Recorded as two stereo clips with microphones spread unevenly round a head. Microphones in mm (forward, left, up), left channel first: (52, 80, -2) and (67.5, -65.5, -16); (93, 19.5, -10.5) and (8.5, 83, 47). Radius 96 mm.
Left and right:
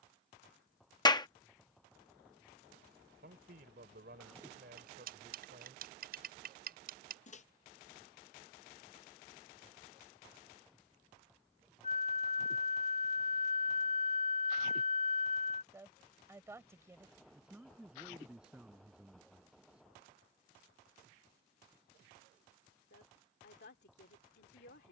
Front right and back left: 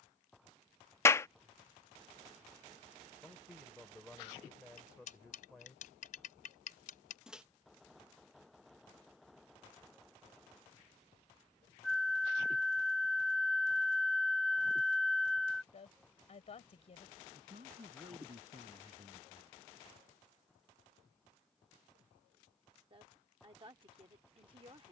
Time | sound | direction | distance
1.1 | a clap | 35° left | ?
3.2 | a man speaking | 130° right | ?
4.8 | cutlery clinking | 70° right | ?
7.3 | a microwave | 55° left | ?
11.8 | a flute | 65° left | ?
15.7 | a woman speaking | 10° right | ?
17.3 | a man speaking | 170° right | ?
22.9 | a woman speaking | 100° left | ?